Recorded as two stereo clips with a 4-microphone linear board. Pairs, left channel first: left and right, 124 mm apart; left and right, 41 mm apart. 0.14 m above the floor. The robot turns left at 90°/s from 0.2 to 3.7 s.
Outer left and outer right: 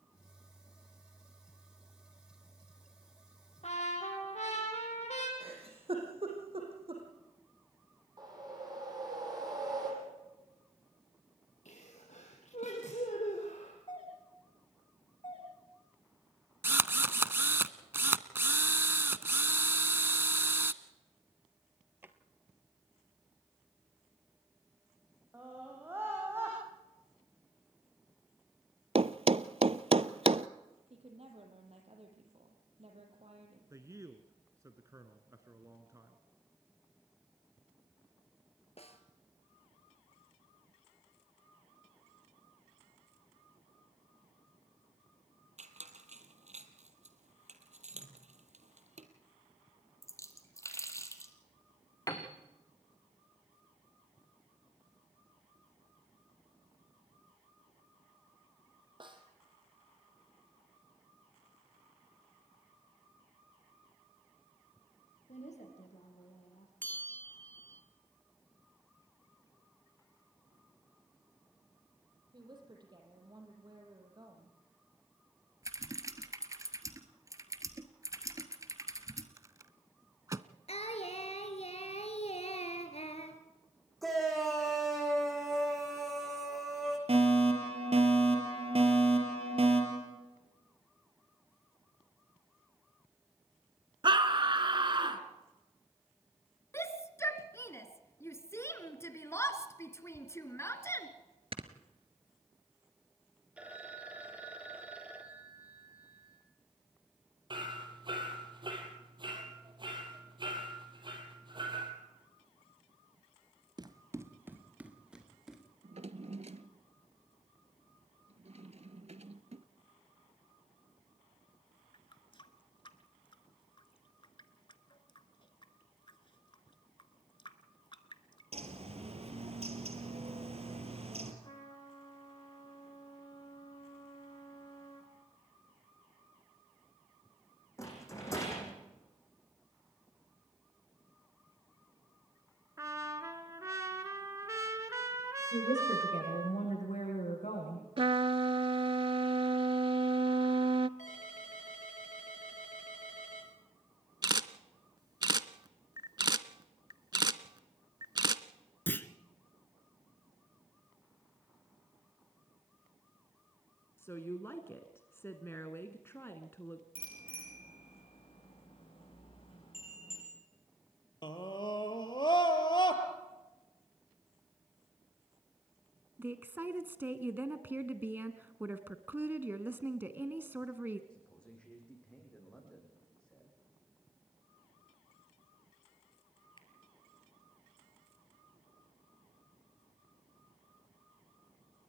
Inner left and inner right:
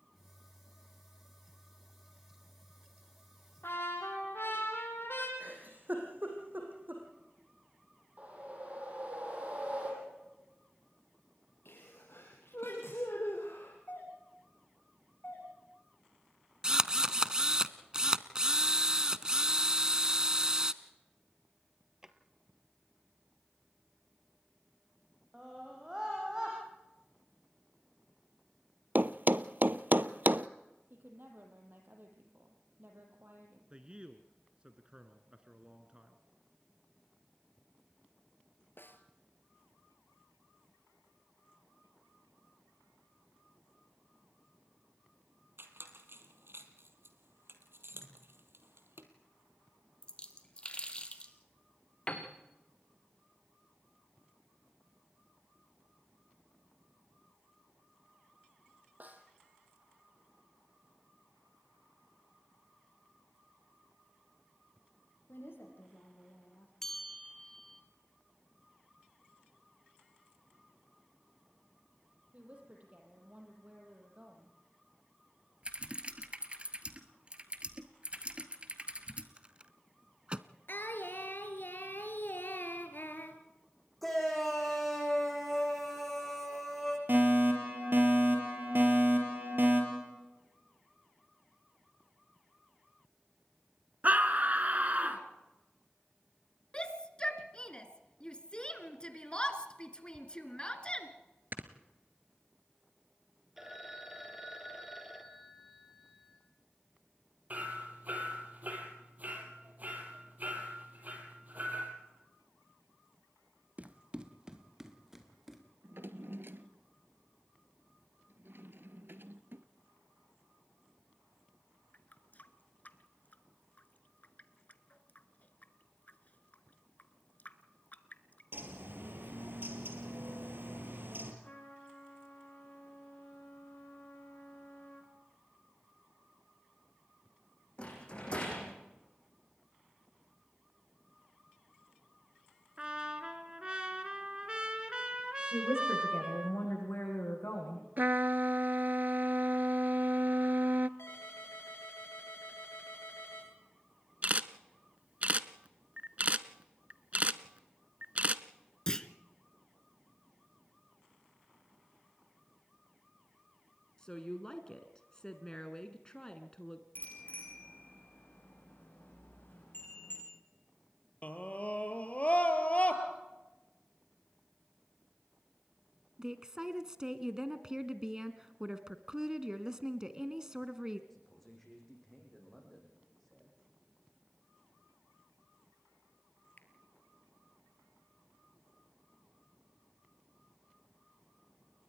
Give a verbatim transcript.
He could never learn like other people, never acquired it. They yield, said the colonel after a long time. When is that deadline, Loyola? We whispered together and wondered where we were going. Oh yeah, yeah, yeah. Between two mountains. We whispered together and wondered where we were going. So you like it, said Merriwig, trying to look... The excited state you then appeared to be in would have precluded your listening to any sort of reason. Supposing she is detained in London, he said.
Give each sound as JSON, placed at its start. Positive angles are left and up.
{"t": 3.6, "sound": "a trumpet", "side_deg": 60, "distance_m": 5.5}
{"t": 5.4, "sound": "a giggle", "side_deg": -50, "distance_m": 5.5}
{"t": 8.2, "sound": "a whoosh", "side_deg": -35, "distance_m": 6.0}
{"t": 11.7, "sound": "a sneeze", "side_deg": 70, "distance_m": 3.5}
{"t": 13.9, "sound": "a doorbell", "side_deg": 45, "distance_m": 9.5}
{"t": 16.6, "sound": "a drill", "side_deg": -20, "distance_m": 0.6}
{"t": 22.0, "sound": "a drawer", "side_deg": -15, "distance_m": 1.2}
{"t": 25.3, "sound": "a scream", "side_deg": -15, "distance_m": 5.0}
{"t": 28.9, "sound": "a thud", "side_deg": -55, "distance_m": 0.5}
{"t": 30.9, "sound": "a woman speaking", "side_deg": -55, "distance_m": 4.5}
{"t": 33.7, "sound": "a man speaking", "side_deg": -25, "distance_m": 1.4}
{"t": 38.8, "sound": "a snare drum", "side_deg": 60, "distance_m": 1.9}
{"t": 45.6, "sound": "a squeak", "side_deg": -70, "distance_m": 1.9}
{"t": 50.0, "sound": "a splash", "side_deg": 25, "distance_m": 2.0}
{"t": 52.1, "sound": "a piano", "side_deg": 30, "distance_m": 3.0}
{"t": 59.0, "sound": "a snare drum", "side_deg": -40, "distance_m": 3.0}
{"t": 65.3, "sound": "a woman speaking", "side_deg": 65, "distance_m": 6.5}
{"t": 66.8, "sound": "a bell", "side_deg": 15, "distance_m": 1.4}
{"t": 72.3, "sound": "a woman speaking", "side_deg": -35, "distance_m": 5.5}
{"t": 75.6, "sound": "typing on a keyboard", "side_deg": -25, "distance_m": 1.6}
{"t": 79.4, "sound": "a rattle", "side_deg": -25, "distance_m": 0.7}
{"t": 80.7, "sound": "singing", "side_deg": 55, "distance_m": 2.5}
{"t": 84.0, "sound": "a shout", "side_deg": 0, "distance_m": 6.5}
{"t": 87.1, "sound": "a fire alarm", "side_deg": -55, "distance_m": 4.5}
{"t": 94.0, "sound": "a scream", "side_deg": -40, "distance_m": 2.0}
{"t": 96.7, "sound": "a shout", "side_deg": 25, "distance_m": 2.0}
{"t": 101.5, "sound": "snoring", "side_deg": -50, "distance_m": 1.5}
{"t": 103.6, "sound": "a phone ringing", "side_deg": -10, "distance_m": 2.0}
{"t": 107.5, "sound": "hammering", "side_deg": -40, "distance_m": 3.5}
{"t": 113.8, "sound": "running footsteps", "side_deg": -35, "distance_m": 1.6}
{"t": 115.8, "sound": "a drawer", "side_deg": -65, "distance_m": 0.9}
{"t": 121.9, "sound": "a running tap", "side_deg": 45, "distance_m": 1.1}
{"t": 128.5, "sound": "a bird", "side_deg": -55, "distance_m": 3.0}
{"t": 131.4, "sound": "a trumpet", "side_deg": 35, "distance_m": 9.0}
{"t": 137.8, "sound": "a rattle", "side_deg": 25, "distance_m": 6.0}
{"t": 142.8, "sound": "a trumpet", "side_deg": -25, "distance_m": 1.8}
{"t": 145.5, "sound": "a woman speaking", "side_deg": 70, "distance_m": 9.5}
{"t": 148.0, "sound": "a trumpet", "side_deg": -50, "distance_m": 0.6}
{"t": 151.0, "sound": "a ringtone", "side_deg": 85, "distance_m": 7.5}
{"t": 154.2, "sound": "a camera shutter", "side_deg": -35, "distance_m": 0.6}
{"t": 158.9, "sound": "a clunk", "side_deg": 15, "distance_m": 0.9}
{"t": 164.0, "sound": "a woman speaking", "side_deg": 20, "distance_m": 1.2}
{"t": 166.9, "sound": "a bicycle bell", "side_deg": 45, "distance_m": 6.5}
{"t": 171.2, "sound": "a scream", "side_deg": 35, "distance_m": 3.0}
{"t": 176.2, "sound": "a woman speaking", "side_deg": -15, "distance_m": 1.1}
{"t": 181.1, "sound": "a man speaking", "side_deg": 5, "distance_m": 8.0}
{"t": 186.6, "sound": "a finger snap", "side_deg": 40, "distance_m": 2.0}